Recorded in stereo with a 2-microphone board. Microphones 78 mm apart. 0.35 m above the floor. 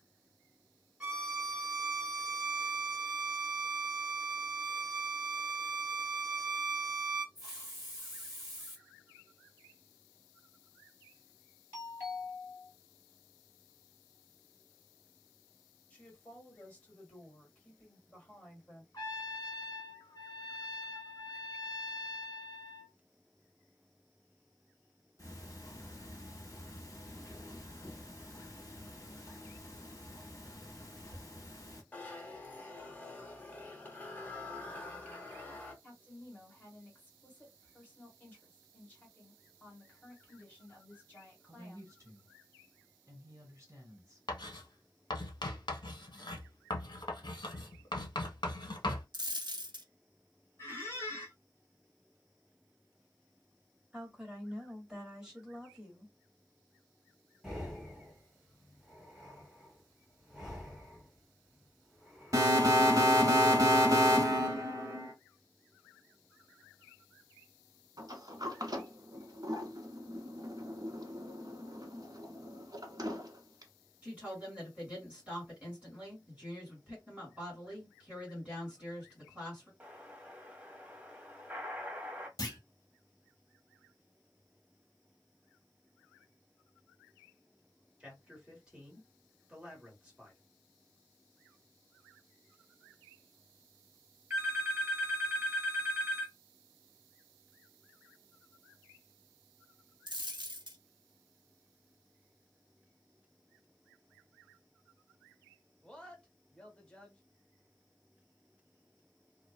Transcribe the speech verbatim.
She had followed us to the door, keeping behind the Captain Nemo had an explicit personal interest in checking on the current condition of this giant clam. He needs to, and he understands. How could I know that I should love you? She told them that if they didn't stop it instantly, the juniors would pick them up bodily, carry them downstairs to the classroom. Chapter fifteen, The Labyrinth Spider. What? Yelled the judge.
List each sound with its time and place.
1.0 s a violin: 15° right (ahead or behind), 1.0 m
7.3 s a hiss: 10° right (ahead or behind), 1.7 m
11.7 s a doorbell: 30° left (ahead or behind), 1.9 m
15.9 s a woman speaking: 20° left (ahead or behind), 1.8 m
18.9 s a trumpet: 55° left (ahead or behind), 1.4 m
25.2 s ticking: 45° left (ahead or behind), 0.9 m
31.9 s a zipper: 20° left (ahead or behind), 0.8 m
35.8 s a woman speaking: 25° left (ahead or behind), 1.3 m
41.5 s a woman speaking: 40° right (ahead or behind), 1.5 m
44.3 s writing: 70° left (ahead or behind), 0.7 m
49.1 s a dropped coin: 75° right (ahead or behind), 0.6 m
50.6 s a squeak: 30° left (ahead or behind), 1.4 m
53.9 s a woman speaking: 10° right (ahead or behind), 1.6 m
57.4 s breathing: 5° right (ahead or behind), 2 m
62.3 s an alarm: 45° right (ahead or behind), 1.1 m
68.0 s a sliding door: 60° right (ahead or behind), 0.6 m
74.0 s a woman speaking: 15° right (ahead or behind), 1.8 m
79.8 s an explosion: 20° right (ahead or behind), 0.8 m
82.4 s a clunk: 55° left (ahead or behind), 0.9 m
88.0 s a man speaking: 10° right (ahead or behind), 1.3 m
94.3 s a phone ringing: 20° right (ahead or behind), 1.0 m
100.1 s a dropped coin: 80° right, 0.7 m
105.8 s a man speaking: 10° left (ahead or behind), 1.0 m